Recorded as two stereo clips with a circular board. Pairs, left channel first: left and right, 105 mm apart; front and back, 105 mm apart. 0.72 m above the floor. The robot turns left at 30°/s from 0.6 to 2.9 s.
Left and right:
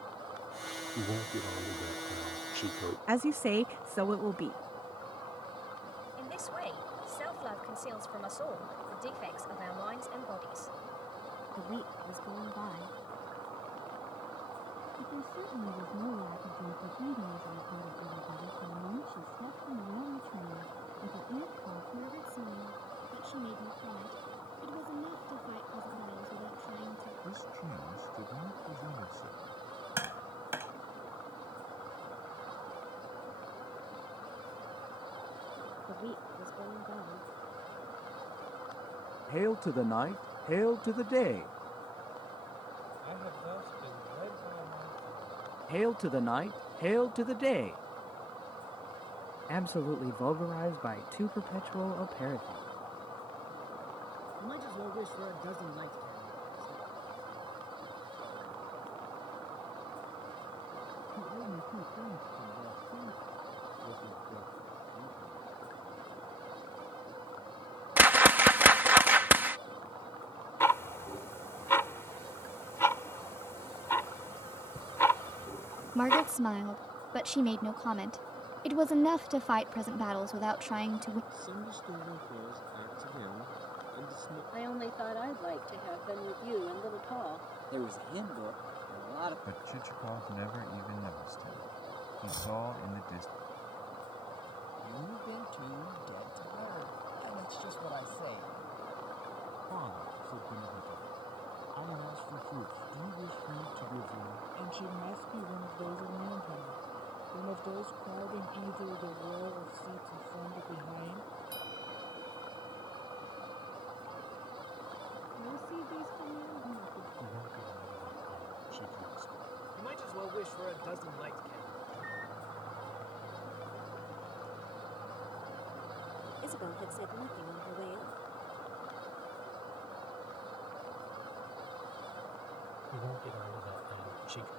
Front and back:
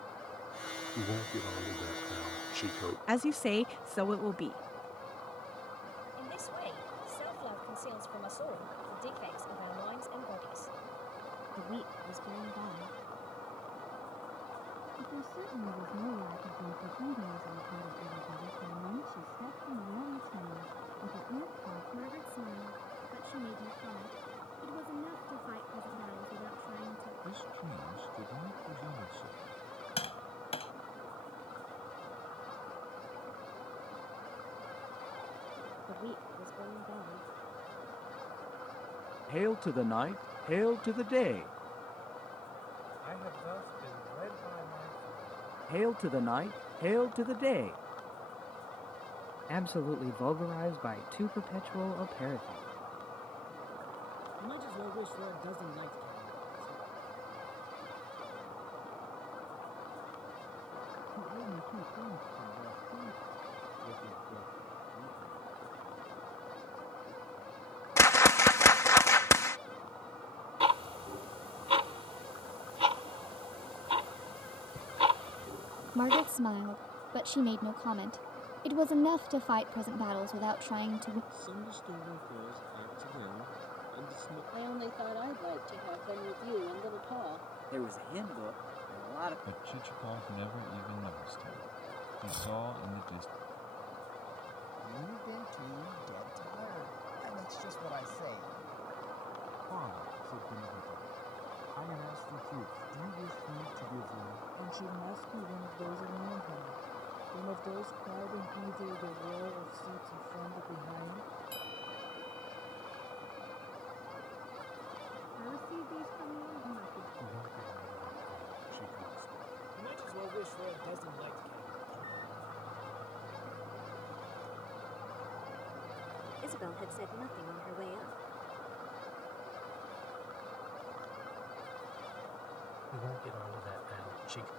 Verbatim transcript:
You won't get on to that now, Cheatcoat. As you say, so it will be. In this way, self-love conceals from us all the defects of our minds and bodies. The week was going by. But there certainly was no lack of gentle greetings on the part of everybody from the moment she stepped from the railway train with her Aunt called Margaret Sewell, that she made me proud. It was enough to fight peasant battles without trying to. This change did not present itself. The week was going by. Hail to the night, hail to the day. I have thus been led by my father. Hail to the night, hail to the day. Absolutely vulgarized by too perpetual a parody. Might as well wish for a dozen night candles. He owed me two cents from last week. With his book. Margaret smiled, but she made no comment. It was enough to fight present battles without trying to... Some disturbing cause acted in, and dismissed... I only thought I'd like to have been with you in Little Paul. There was a hymn book, and a lot of... But Chichikov never even noticed him. He saw in the distance... You've been too dead tired, and that's just what I say. Father, said Benedetta, I have asked for fruit. Do you wish me to give you? And she must be one of those in Mankind. One of those crowding either the row of seats in front or behind. Do you see those coming in? You won't get on that. She thinks. You might as well wish for a dozen light candles. Isabel had said nothing on her way up. You won't get on to that now, Cheatcoat.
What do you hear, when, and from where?
0.9 s a man speaking: 45° right; by 3.0 s 100° right
3.1 s a woman speaking: 95° right
6.2 s a man speaking: 5° right
11.6 s a woman speaking: 160° left
15.0 s a woman speaking: 125° right
21.9 s a woman speaking: 110° right
27.2 s a man speaking: 150° right
30.0 s tapping: 20° right
35.9 s a woman speaking: 135° right
39.3 s a man speaking: 75° left
43.0 s a man speaking: 70° right
45.7 s a man speaking: 170° left
49.5 s a man speaking: 50° left
54.4 s a man speaking: 140° right
61.2 s a man speaking: 25° right
68.0 s a whoosh: 35° right
70.6 s ticking: 155° left
76.0 s a woman speaking: 175° right
81.3 s a man speaking: 140° right
84.5 s a woman speaking: 165° left
87.7 s a man speaking: 115° right
89.5 s a man speaking: 30° left
92.3 s chopping: 140° left
94.8 s a man speaking: 50° left
99.7 s a man speaking: 125° right
104.6 s a woman speaking: 125° right
111.5 s a bell: 145° right
115.4 s a woman speaking: 80° left
117.2 s a man speaking: 110° right
119.8 s a man speaking: 170° left
121.9 s a microwave: 175° right
126.4 s a woman speaking: 80° left
132.9 s a man speaking: 85° right